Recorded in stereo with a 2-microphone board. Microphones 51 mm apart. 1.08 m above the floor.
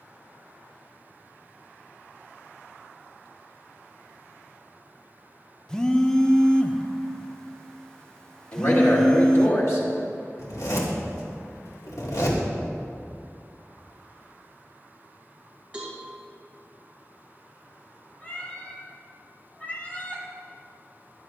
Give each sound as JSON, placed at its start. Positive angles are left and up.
{"t": 5.7, "sound": "a phone buzzing", "side_deg": 15, "distance_m": 0.6}
{"t": 8.5, "sound": "a man speaking", "side_deg": 60, "distance_m": 2.5}
{"t": 10.4, "sound": "a zipper", "side_deg": 85, "distance_m": 2.0}
{"t": 15.7, "sound": "a cowbell", "side_deg": -20, "distance_m": 3.0}
{"t": 18.2, "sound": "a cat meowing", "side_deg": 25, "distance_m": 2.0}